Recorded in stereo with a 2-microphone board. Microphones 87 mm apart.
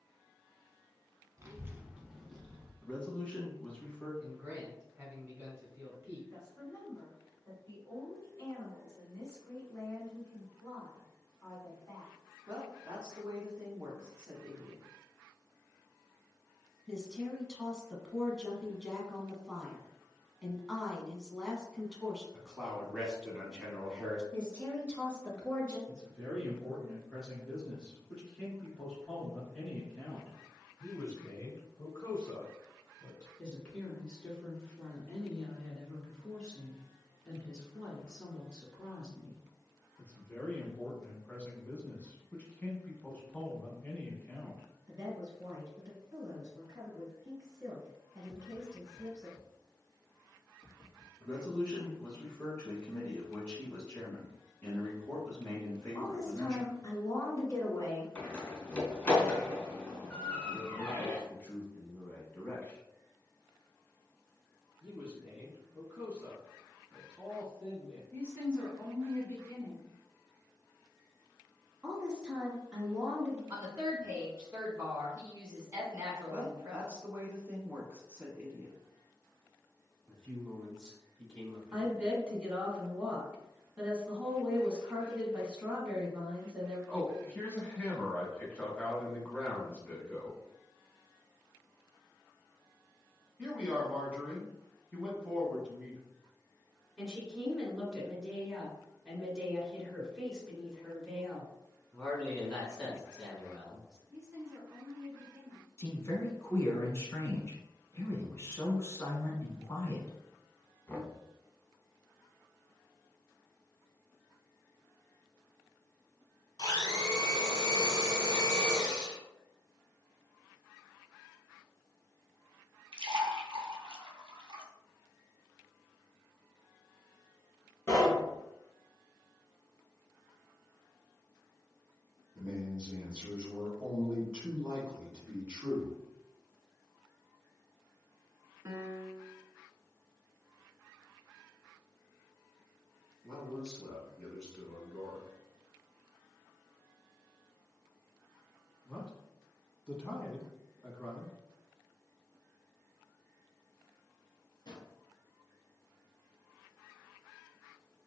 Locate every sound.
1.4 s a child speaking: 35° right (ahead or behind), 0.8 m; by 2.7 s 15° left (ahead or behind), 1.0 m
2.8 s a man speaking: 15° left (ahead or behind), 1.2 m
4.2 s a man speaking: 30° right (ahead or behind), 1.4 m
6.3 s a woman speaking: 35° left (ahead or behind), 1.7 m
12.5 s a woman speaking: 25° right (ahead or behind), 1.2 m
16.9 s a woman speaking: 5° right (ahead or behind), 1.1 m
22.3 s a man speaking: 5° right (ahead or behind), 1.1 m
24.3 s a woman speaking: 10° left (ahead or behind), 1.7 m
25.9 s a man speaking: 5° left (ahead or behind), 1.9 m
30.8 s a man speaking: 45° left (ahead or behind), 1.6 m
33.4 s a woman speaking: 10° left (ahead or behind), 1.8 m
40.0 s a man speaking: 20° left (ahead or behind), 1.1 m
44.9 s a woman speaking: 45° right (ahead or behind), 1.6 m
48.3 s tapping: centre (ahead or behind), 1.6 m
51.2 s a man speaking: 15° left (ahead or behind), 1.5 m
56.0 s a woman speaking: 35° left (ahead or behind), 1.5 m
58.1 s a door slam: 15° left (ahead or behind), 1.0 m
60.5 s a man speaking: 20° left (ahead or behind), 1.1 m
64.8 s a man speaking: 20° right (ahead or behind), 1.1 m
68.1 s a woman speaking: 20° left (ahead or behind), 1.8 m
71.8 s a woman speaking: 15° right (ahead or behind), 1.2 m
73.5 s a woman speaking: 30° right (ahead or behind), 1.3 m
76.3 s a woman speaking: 25° right (ahead or behind), 1.1 m
80.1 s a man speaking: 5° left (ahead or behind), 1.9 m
81.7 s a woman speaking: 15° right (ahead or behind), 1.1 m
86.9 s a man speaking: 15° left (ahead or behind), 1.4 m
93.4 s a man speaking: 15° right (ahead or behind), 1.4 m
97.0 s a woman speaking: 10° right (ahead or behind), 1.3 m
101.9 s a man speaking: 10° left (ahead or behind), 1.8 m
104.1 s a woman speaking: 30° right (ahead or behind), 1.2 m
105.8 s a man speaking: 30° left (ahead or behind), 1.2 m
110.9 s knocking: 20° left (ahead or behind), 0.8 m
116.6 s a blender: 50° left (ahead or behind), 1.7 m
122.9 s a splash: 75° right (ahead or behind), 0.8 m
127.9 s knocking: 30° left (ahead or behind), 1.6 m
132.3 s a man speaking: 15° right (ahead or behind), 1.5 m
138.7 s a piano: 35° right (ahead or behind), 0.6 m
143.2 s a man speaking: 5° left (ahead or behind), 1.7 m
148.8 s a man speaking: 10° left (ahead or behind), 1.4 m
154.7 s a drawer: 55° left (ahead or behind), 1.3 m